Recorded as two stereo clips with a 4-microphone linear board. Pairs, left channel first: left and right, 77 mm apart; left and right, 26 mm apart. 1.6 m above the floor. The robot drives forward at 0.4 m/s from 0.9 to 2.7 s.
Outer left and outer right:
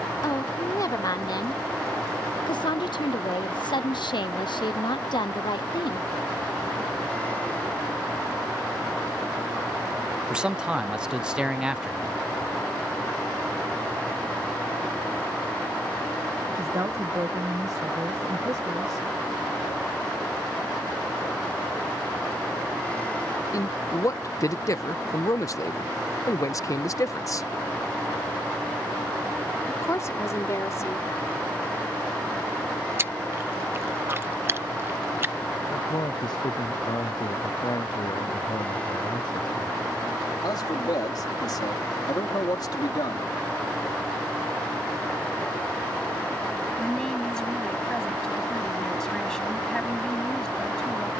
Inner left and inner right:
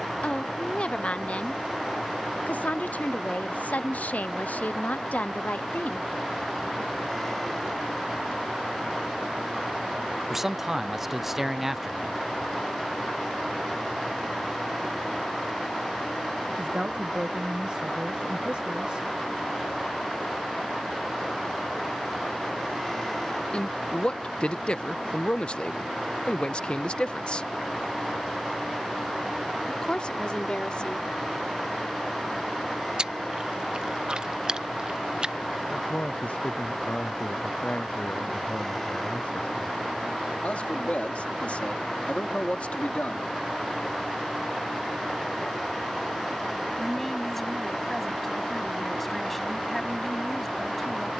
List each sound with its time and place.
0.2 s a woman speaking: 50° left (ahead or behind); by 6.1 s 75° left (ahead or behind)
10.3 s a man speaking: 15° right (ahead or behind)
16.6 s a woman speaking: 45° right (ahead or behind)
23.5 s a man speaking: 45° left (ahead or behind)
29.7 s a woman speaking: 40° left (ahead or behind)
33.0 s chewing: 30° right (ahead or behind)
35.7 s a man speaking: 70° left (ahead or behind)
40.4 s a man speaking: 60° left (ahead or behind)
46.8 s a woman speaking: 10° left (ahead or behind)